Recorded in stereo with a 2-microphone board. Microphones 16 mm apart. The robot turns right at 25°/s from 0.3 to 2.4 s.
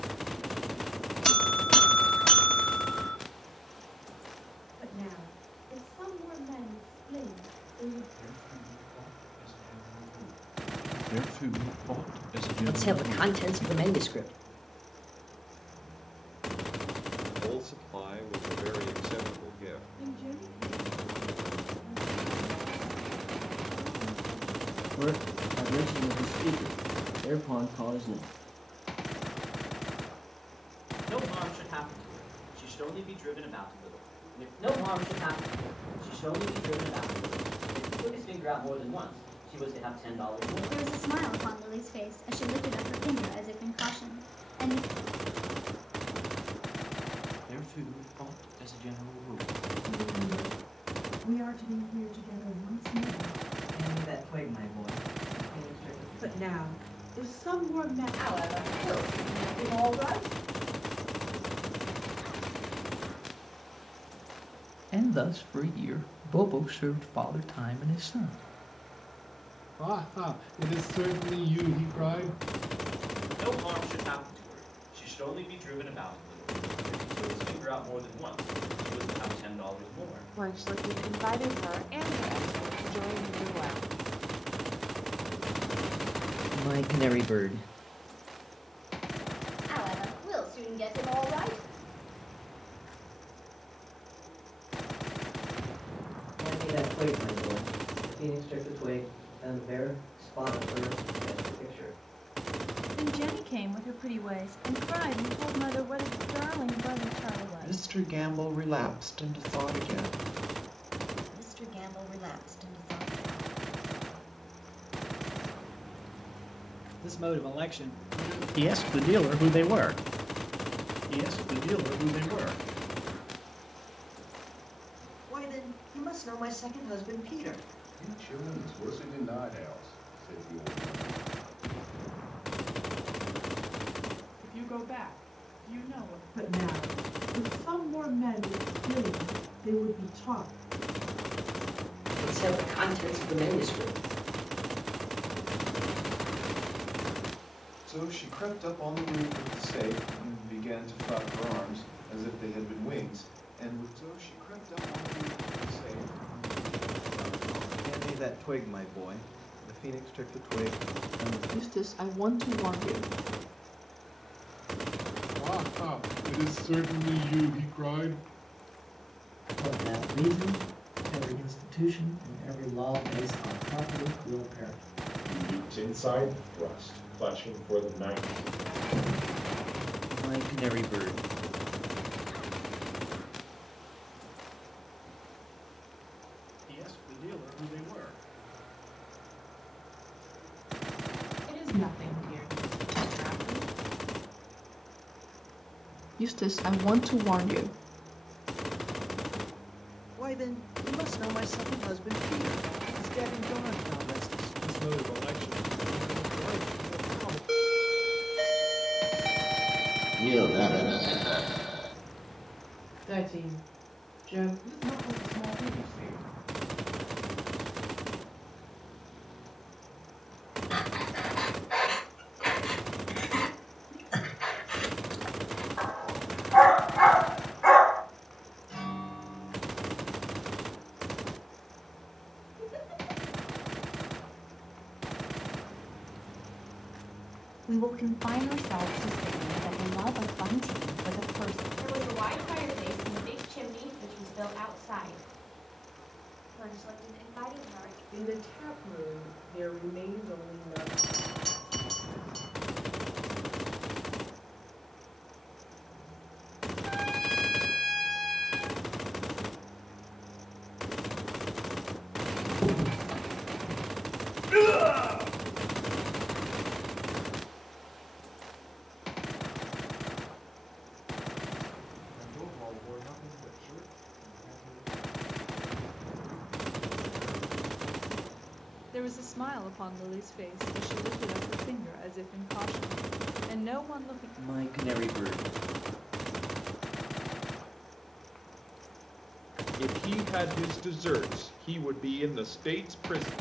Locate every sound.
1.2 s a buzzer: 60° left (ahead or behind), 0.9 m; by 3.2 s 85° left, 0.9 m
4.8 s a woman speaking: 30° left (ahead or behind), 3.5 m
8.2 s a man speaking: 75° left (ahead or behind), 3.5 m
11.1 s a man speaking: 55° left (ahead or behind), 0.8 m
12.7 s a man speaking: 30° left (ahead or behind), 0.8 m
17.3 s a man speaking: 45° right (ahead or behind), 0.8 m
20.0 s a woman speaking: 20° left (ahead or behind), 6 m
24.8 s a man speaking: 10° right (ahead or behind), 0.7 m
31.1 s a man speaking: 55° left (ahead or behind), 3 m
34.6 s a man speaking: 70° left (ahead or behind), 3 m
40.7 s a woman speaking: 55° left (ahead or behind), 1.7 m
43.8 s a camera shutter: 15° left (ahead or behind), 3 m
47.5 s a man speaking: 65° left (ahead or behind), 1.6 m
49.9 s a woman speaking: 25° left (ahead or behind), 5 m
53.8 s a man speaking: 70° left (ahead or behind), 4.5 m
56.2 s a woman speaking: 30° left (ahead or behind), 2.0 m
58.2 s a woman speaking: 70° left (ahead or behind), 3.5 m
64.9 s a man speaking: 5° right (ahead or behind), 0.8 m
69.8 s a man speaking: 25° left (ahead or behind), 0.8 m
73.4 s a man speaking: 75° left (ahead or behind), 4 m
80.4 s a woman speaking: 25° right (ahead or behind), 0.8 m
86.5 s a man speaking: 25° left (ahead or behind), 0.5 m
89.7 s a woman speaking: 70° left (ahead or behind), 3 m
96.4 s a man speaking: 45° left (ahead or behind), 3.5 m
103.0 s a woman speaking: centre (ahead or behind), 0.8 m
107.6 s a woman speaking: 45° right (ahead or behind), 1.1 m
111.3 s a woman speaking: 35° right (ahead or behind), 1.1 m
117.0 s a man speaking: 10° right (ahead or behind), 0.8 m
118.6 s a man speaking: 20° left (ahead or behind), 0.5 m
121.1 s a man speaking: 35° left (ahead or behind), 1.3 m
125.3 s a man speaking: 65° left (ahead or behind), 2 m
128.0 s a man speaking: 45° left (ahead or behind), 3.5 m
134.4 s a woman speaking: 35° left (ahead or behind), 1.6 m
136.3 s a woman speaking: 25° left (ahead or behind), 6 m
142.2 s a man speaking: 40° left (ahead or behind), 3 m
147.9 s a man speaking: 50° left (ahead or behind), 3.5 m
153.9 s a man speaking: 70° left (ahead or behind), 2 m
157.8 s a man speaking: 10° right (ahead or behind), 0.9 m
161.5 s a woman speaking: 30° left (ahead or behind), 1.1 m
165.4 s a man speaking: 50° left (ahead or behind), 1.7 m
169.6 s a man speaking: 20° left (ahead or behind), 3.5 m
175.2 s a man speaking: 65° left (ahead or behind), 4 m
178.8 s a crack: 25° left (ahead or behind), 3 m
180.1 s a man speaking: 20° left (ahead or behind), 0.6 m
186.7 s a man speaking: 75° left (ahead or behind), 1.8 m
191.5 s a woman speaking: 25° left (ahead or behind), 4 m
192.9 s a gunshot: 40° left (ahead or behind), 0.8 m
196.2 s a woman speaking: 30° right (ahead or behind), 0.6 m
200.2 s a man speaking: 15° left (ahead or behind), 0.5 m
204.6 s a man speaking: 40° right (ahead or behind), 0.7 m
207.5 s a doorbell: 10° right (ahead or behind), 0.9 m
213.1 s a woman speaking: 75° left (ahead or behind), 2 m
214.6 s a woman speaking: 55° left (ahead or behind), 5 m
220.7 s breathing: 50° left (ahead or behind), 1.1 m
225.8 s a dog barking: 55° left (ahead or behind), 1.4 m
228.7 s a guitar: 80° left, 3 m
232.6 s a giggle: 30° left (ahead or behind), 5 m
237.7 s a woman speaking: 50° left (ahead or behind), 1.2 m
241.8 s a woman speaking: 50° left (ahead or behind), 5 m
246.6 s a woman speaking: 55° left (ahead or behind), 3.5 m
248.1 s a woman speaking: 65° left (ahead or behind), 4 m
251.0 s a bell: 30° left (ahead or behind), 5 m
256.9 s a trumpet: 35° left (ahead or behind), 1.3 m
262.5 s a crack: 10° left (ahead or behind), 1.8 m
264.5 s a scream: 55° left (ahead or behind), 2 m
272.1 s a man speaking: 30° left (ahead or behind), 5.5 m
278.9 s a woman speaking: 20° right (ahead or behind), 0.6 m
284.4 s a man speaking: 25° right (ahead or behind), 0.8 m
289.8 s a woman speaking: 25° right (ahead or behind), 0.8 m